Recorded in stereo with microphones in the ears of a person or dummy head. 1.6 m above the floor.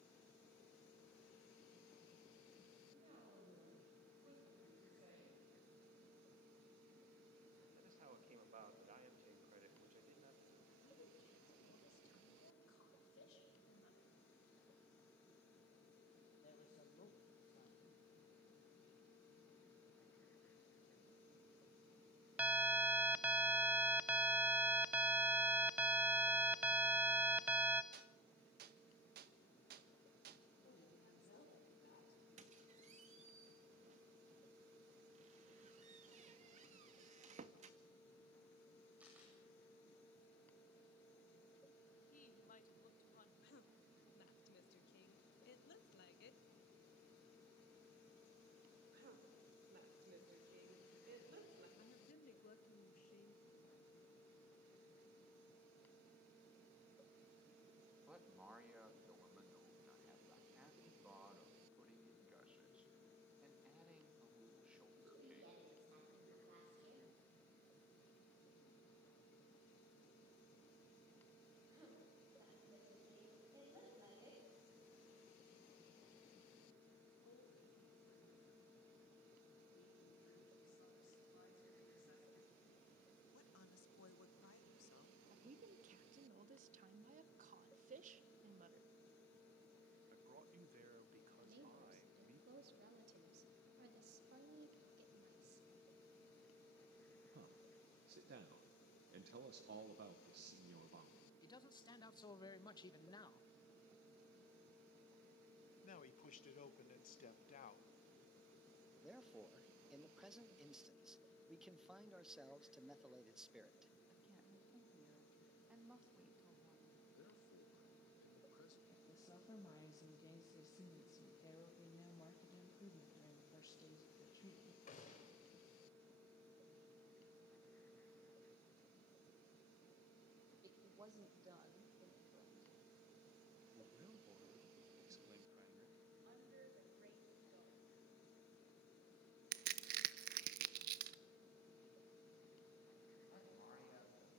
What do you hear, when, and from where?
2.9 s a woman speaking: 35° right (ahead or behind), 7.5 m
7.8 s a man speaking: 40° right (ahead or behind), 2.5 m
10.7 s a woman speaking: 75° left (ahead or behind), 7 m
16.4 s a man speaking: 45° left (ahead or behind), 2 m
22.4 s an alarm: 5° right (ahead or behind), 0.8 m
27.9 s a gunshot: 60° right (ahead or behind), 1.5 m
30.6 s a woman speaking: 55° left (ahead or behind), 7.5 m
32.4 s a squeak: 35° right (ahead or behind), 1.4 m
39.0 s a camera shutter: 5° right (ahead or behind), 8.5 m
42.1 s a woman speaking: 45° left (ahead or behind), 1.4 m
43.4 s a woman speaking: 65° left (ahead or behind), 1.6 m
48.9 s a woman speaking: 50° right (ahead or behind), 5 m
51.8 s a woman speaking: 50° left (ahead or behind), 1.6 m
58.1 s a man speaking: 5° right (ahead or behind), 3 m
64.9 s a woman speaking: 70° right (ahead or behind), 7.5 m
71.7 s a woman speaking: 15° right (ahead or behind), 8.5 m
77.2 s a woman speaking: 75° left (ahead or behind), 4.5 m
83.3 s a woman speaking: 80° left, 1.7 m
85.3 s a woman speaking: 45° right (ahead or behind), 1.3 m
90.1 s a man speaking: 40° right (ahead or behind), 1.2 m
91.4 s a woman speaking: 60° right (ahead or behind), 3.5 m
97.3 s a man speaking: 60° right (ahead or behind), 1.6 m
101.4 s a man speaking: 20° left (ahead or behind), 1.2 m
105.8 s a man speaking: 45° left (ahead or behind), 1.2 m
109.0 s a man speaking: 5° right (ahead or behind), 0.8 m
114.1 s a woman speaking: 5° right (ahead or behind), 2.5 m
117.1 s a man speaking: 80° left, 0.9 m
118.9 s a woman speaking: 20° left (ahead or behind), 2.5 m
124.9 s a gunshot: 40° left (ahead or behind), 4.5 m
130.6 s a woman speaking: 25° right (ahead or behind), 1.5 m
133.7 s a man speaking: 20° right (ahead or behind), 0.9 m
136.2 s a woman speaking: 65° right (ahead or behind), 4 m
139.5 s a crack: 55° right (ahead or behind), 0.9 m
143.3 s a man speaking: 50° left (ahead or behind), 9 m